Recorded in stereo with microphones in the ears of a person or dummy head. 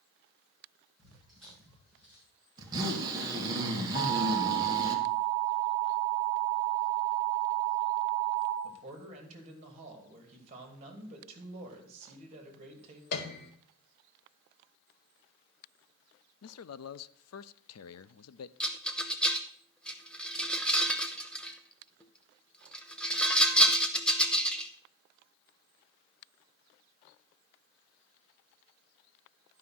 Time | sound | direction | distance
1.0 | footsteps | centre (ahead or behind) | 4 m
2.6 | a zipper | 20° right (ahead or behind) | 2 m
4.0 | an alarm | 20° right (ahead or behind) | 4.5 m
8.6 | a man speaking | 35° right (ahead or behind) | 3 m
13.1 | a piano | 55° left (ahead or behind) | 1.2 m
16.4 | a man speaking | 80° left | 0.5 m
18.6 | a rattle | 5° left (ahead or behind) | 0.9 m